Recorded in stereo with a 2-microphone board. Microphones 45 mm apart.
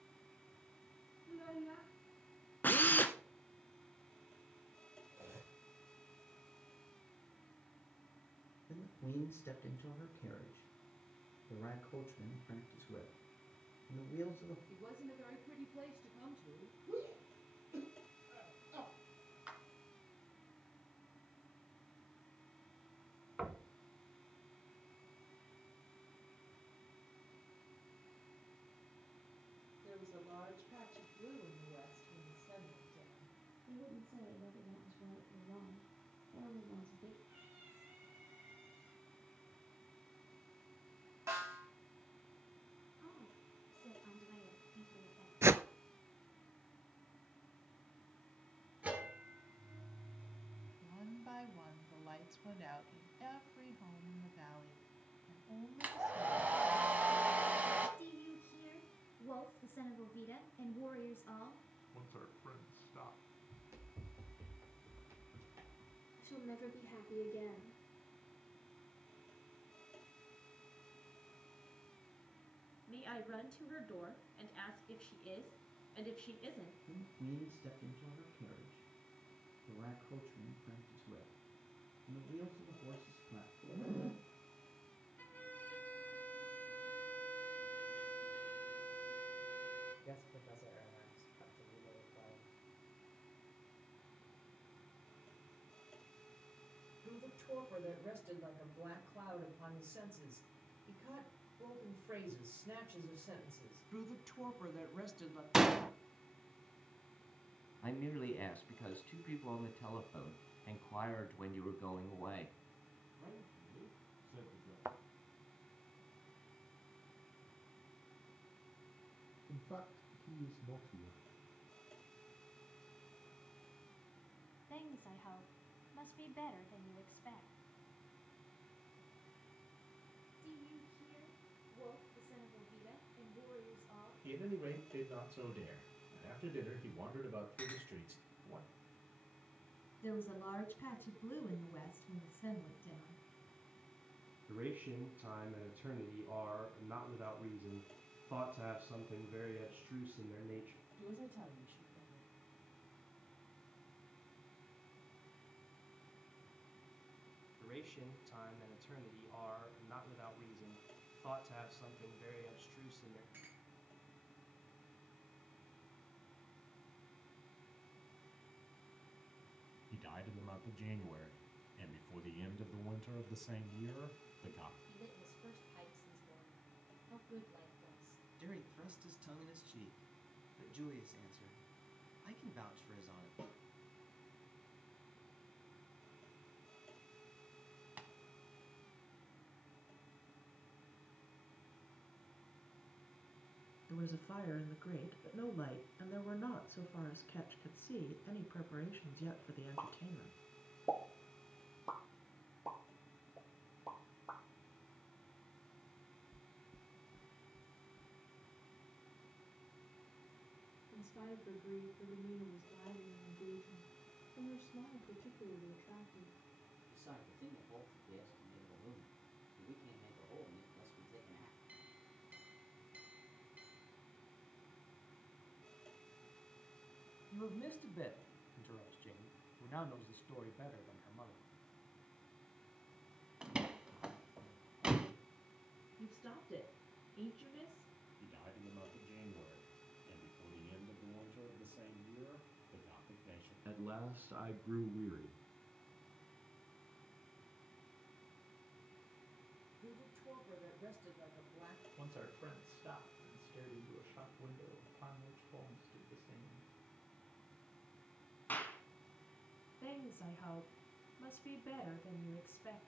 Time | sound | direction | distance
1.3 | a child speaking | 15° left (ahead or behind) | 1.6 m
2.6 | a drill | 45° left (ahead or behind) | 1.4 m
5.1 | cutlery clinking | 70° right (ahead or behind) | 3.5 m
8.7 | a man speaking | 65° left (ahead or behind) | 3 m
14.7 | a woman speaking | 25° right (ahead or behind) | 3 m
16.9 | a shout | 75° right (ahead or behind) | 7.5 m
19.5 | a clap | 25° right (ahead or behind) | 3 m
23.4 | knocking | 25° right (ahead or behind) | 1.7 m
29.8 | a woman speaking | 80° right | 7 m
33.7 | a woman speaking | 60° right (ahead or behind) | 4.5 m
37.3 | a cat meowing | 85° right | 6.5 m
41.3 | a snare drum | 85° right | 6 m
43.0 | a woman speaking | centre (ahead or behind) | 3 m
45.4 | a whoosh | 80° right | 0.6 m
48.8 | a bell | 30° right (ahead or behind) | 2.5 m
50.8 | a woman speaking | 10° right (ahead or behind) | 1.5 m
55.8 | a hair dryer | 40° right (ahead or behind) | 1.7 m
58.0 | a woman speaking | 50° left (ahead or behind) | 3.5 m
61.9 | a man speaking | 45° left (ahead or behind) | 2.0 m
63.5 | running footsteps | 75° right (ahead or behind) | 3 m
66.2 | a woman speaking | 65° left (ahead or behind) | 4 m
72.9 | a woman speaking | 15° left (ahead or behind) | 2.5 m
76.9 | a man speaking | 55° right (ahead or behind) | 2 m
83.6 | a zipper | 35° right (ahead or behind) | 1.4 m
85.2 | a violin | 40° left (ahead or behind) | 1.2 m
90.0 | a man speaking | 70° left (ahead or behind) | 3.5 m
97.0 | a woman speaking | 65° right (ahead or behind) | 5 m
103.9 | a woman speaking | 5° left (ahead or behind) | 1.6 m
105.5 | a door slam | 10° right (ahead or behind) | 0.7 m
107.8 | a man speaking | 35° left (ahead or behind) | 1.3 m
113.2 | a man speaking | 45° right (ahead or behind) | 6 m
114.8 | a thud | 80° right | 1.2 m
119.5 | a man speaking | 30° left (ahead or behind) | 2.5 m
124.7 | a woman speaking | 35° left (ahead or behind) | 1.5 m
130.4 | a woman speaking | 40° right (ahead or behind) | 3.5 m
134.2 | a man speaking | 65° right (ahead or behind) | 5 m
137.6 | a clink | 30° left (ahead or behind) | 1.5 m
140.0 | a woman speaking | 50° left (ahead or behind) | 2.5 m
144.5 | a man speaking | 40° right (ahead or behind) | 1.8 m
151.0 | a woman speaking | 50° right (ahead or behind) | 6.5 m
157.6 | a man speaking | centre (ahead or behind) | 2 m
163.3 | a clink | 45° right (ahead or behind) | 2.5 m
169.9 | a man speaking | 5° left (ahead or behind) | 1.5 m
174.9 | a woman speaking | 75° right (ahead or behind) | 5 m
178.4 | a man speaking | 30° right (ahead or behind) | 1.6 m
183.4 | a snare drum | 25° right (ahead or behind) | 4 m
188.0 | tapping | 40° right (ahead or behind) | 1.3 m
193.9 | a woman speaking | 50° left (ahead or behind) | 1.9 m
199.8 | a pop | 10° right (ahead or behind) | 3 m
206.3 | footsteps | 50° right (ahead or behind) | 0.6 m
210.9 | a woman speaking | 70° left (ahead or behind) | 4 m
216.9 | a man speaking | 80° right | 7 m
221.7 | a clink | 40° right (ahead or behind) | 3.5 m
227.3 | a man speaking | 40° left (ahead or behind) | 1.3 m
233.4 | a door slam | 20° right (ahead or behind) | 1.1 m
236.0 | a woman speaking | centre (ahead or behind) | 3 m
238.2 | a man speaking | 55° right (ahead or behind) | 4 m
243.7 | a man speaking | 50° right (ahead or behind) | 1.9 m
249.8 | a woman speaking | 65° right (ahead or behind) | 4 m
252.0 | a man speaking | 75° right (ahead or behind) | 6 m
258.5 | a clap | 40° left (ahead or behind) | 1.8 m
259.8 | a woman speaking | 50° left (ahead or behind) | 2.0 m